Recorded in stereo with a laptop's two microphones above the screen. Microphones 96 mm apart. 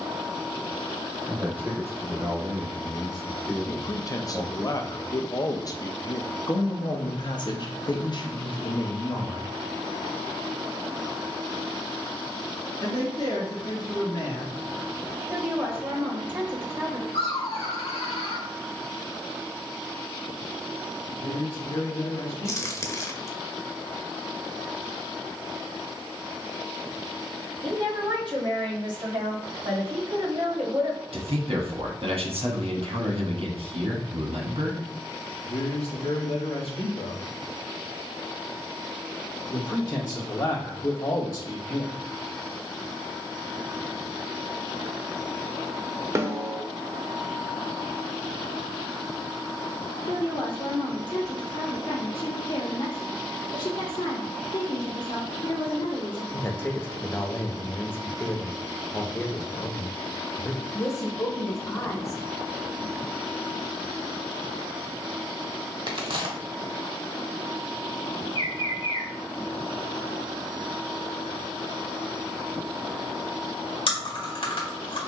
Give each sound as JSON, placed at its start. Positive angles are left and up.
{"t": 1.3, "sound": "a man speaking", "side_deg": -10, "distance_m": 0.9}
{"t": 3.7, "sound": "a man speaking", "side_deg": 40, "distance_m": 0.6}
{"t": 6.5, "sound": "a man speaking", "side_deg": 50, "distance_m": 0.8}
{"t": 12.8, "sound": "a man speaking", "side_deg": 40, "distance_m": 1.7}
{"t": 15.3, "sound": "a woman speaking", "side_deg": -25, "distance_m": 1.6}
{"t": 17.1, "sound": "laughter", "side_deg": 80, "distance_m": 1.5}
{"t": 21.1, "sound": "a man speaking", "side_deg": 70, "distance_m": 1.6}
{"t": 22.4, "sound": "a crack", "side_deg": 30, "distance_m": 0.7}
{"t": 27.6, "sound": "a woman speaking", "side_deg": -55, "distance_m": 2.0}
{"t": 31.1, "sound": "a man speaking", "side_deg": -75, "distance_m": 1.1}
{"t": 35.4, "sound": "a man speaking", "side_deg": 75, "distance_m": 1.3}
{"t": 39.5, "sound": "a man speaking", "side_deg": 40, "distance_m": 1.5}
{"t": 46.1, "sound": "a snare drum", "side_deg": -30, "distance_m": 0.6}
{"t": 50.1, "sound": "a woman speaking", "side_deg": 40, "distance_m": 1.9}
{"t": 56.3, "sound": "a man speaking", "side_deg": 20, "distance_m": 0.6}
{"t": 60.7, "sound": "a woman speaking", "side_deg": 30, "distance_m": 1.1}
{"t": 65.9, "sound": "a crack", "side_deg": -60, "distance_m": 1.0}
{"t": 68.3, "sound": "a bird", "side_deg": 50, "distance_m": 0.9}
{"t": 73.9, "sound": "chewing", "side_deg": 70, "distance_m": 1.7}